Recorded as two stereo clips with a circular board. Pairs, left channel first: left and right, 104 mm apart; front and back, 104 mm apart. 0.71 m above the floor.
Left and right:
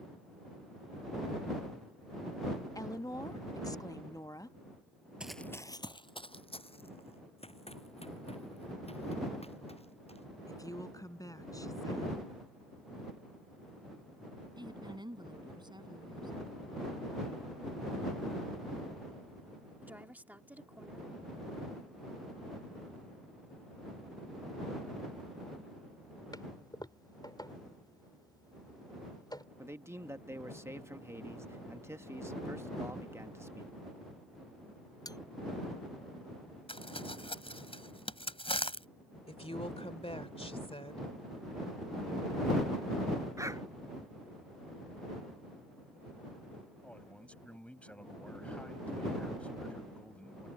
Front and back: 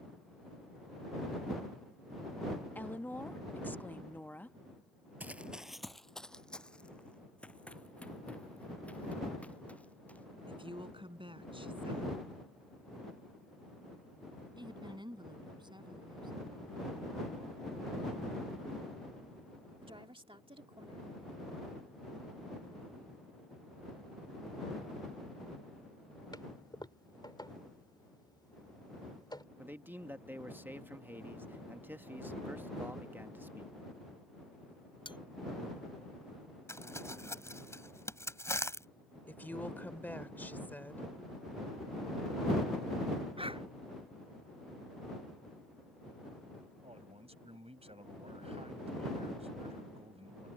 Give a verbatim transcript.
"Eleanor?" exclaimed Nora. "If you will come back," she said. He had been an invalid for several years. The driver stopped at a corner. When they deemed that they were saved from Hades, Antiphates first of all began to speak. "If you will come back," she said. All at once, grim winks out of the water, high, past, under the golden light.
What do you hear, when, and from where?
2.8 s a woman speaking: 65° left
5.2 s running footsteps: 145° right; by 10.2 s 75° left
10.5 s a woman speaking: 145° left
14.6 s a woman speaking: 135° right
19.8 s a woman speaking: 165° right
26.3 s a toilet flushing: 45° left
29.6 s a man speaking: 130° right
35.0 s a bell: 40° left
36.7 s crumpling: 65° left
39.3 s a woman speaking: 75° left
43.4 s a dog barking: 150° right
46.8 s a man speaking: 165° left